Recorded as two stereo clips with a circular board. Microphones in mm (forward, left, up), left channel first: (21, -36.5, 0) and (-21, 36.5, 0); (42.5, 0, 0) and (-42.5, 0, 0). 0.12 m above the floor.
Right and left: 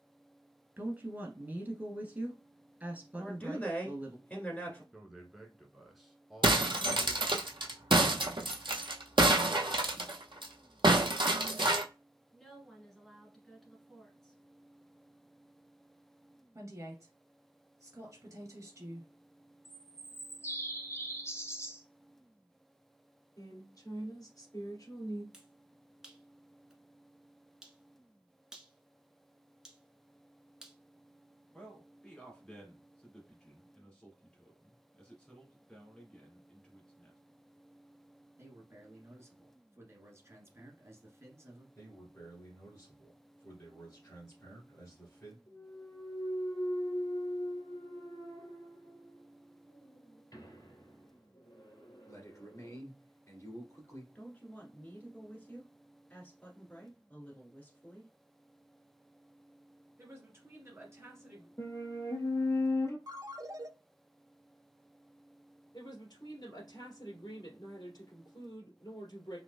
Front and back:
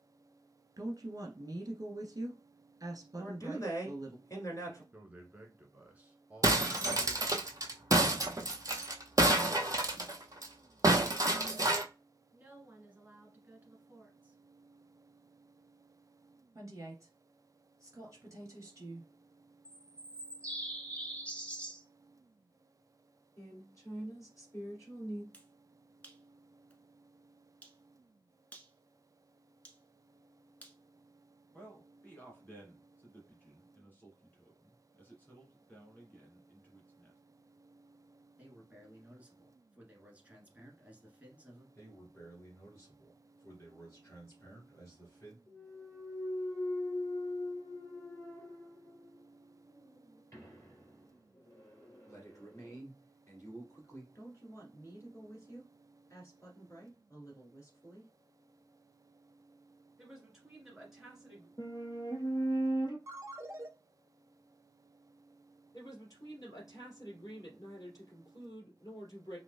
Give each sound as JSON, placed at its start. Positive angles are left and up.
{"t": 0.8, "sound": "a woman speaking", "azimuth_deg": 180, "distance_m": 1.4}
{"t": 3.2, "sound": "a man speaking", "azimuth_deg": 0, "distance_m": 1.5}
{"t": 4.9, "sound": "a man speaking", "azimuth_deg": -155, "distance_m": 1.0}
{"t": 6.4, "sound": "breaking glass", "azimuth_deg": 135, "distance_m": 0.7}
{"t": 12.3, "sound": "a woman speaking", "azimuth_deg": -140, "distance_m": 1.3}
{"t": 16.6, "sound": "a woman speaking", "azimuth_deg": 150, "distance_m": 2.0}
{"t": 19.6, "sound": "a bird", "azimuth_deg": -60, "distance_m": 0.7}
{"t": 23.4, "sound": "a woman speaking", "azimuth_deg": -35, "distance_m": 2.0}
{"t": 25.3, "sound": "a finger snap", "azimuth_deg": 45, "distance_m": 0.9}
{"t": 31.5, "sound": "a man speaking", "azimuth_deg": 10, "distance_m": 1.7}
{"t": 38.4, "sound": "a man speaking", "azimuth_deg": 120, "distance_m": 1.3}
{"t": 41.8, "sound": "a man speaking", "azimuth_deg": -40, "distance_m": 1.9}
{"t": 45.5, "sound": "a clunk", "azimuth_deg": -40, "distance_m": 2.5}
{"t": 52.1, "sound": "a man speaking", "azimuth_deg": -25, "distance_m": 2.0}
{"t": 54.1, "sound": "a woman speaking", "azimuth_deg": 0, "distance_m": 1.5}
{"t": 60.0, "sound": "a woman speaking", "azimuth_deg": 100, "distance_m": 1.8}
{"t": 61.6, "sound": "a flute", "azimuth_deg": -5, "distance_m": 1.1}
{"t": 63.1, "sound": "a ringtone", "azimuth_deg": 140, "distance_m": 0.6}
{"t": 65.7, "sound": "a woman speaking", "azimuth_deg": -35, "distance_m": 2.0}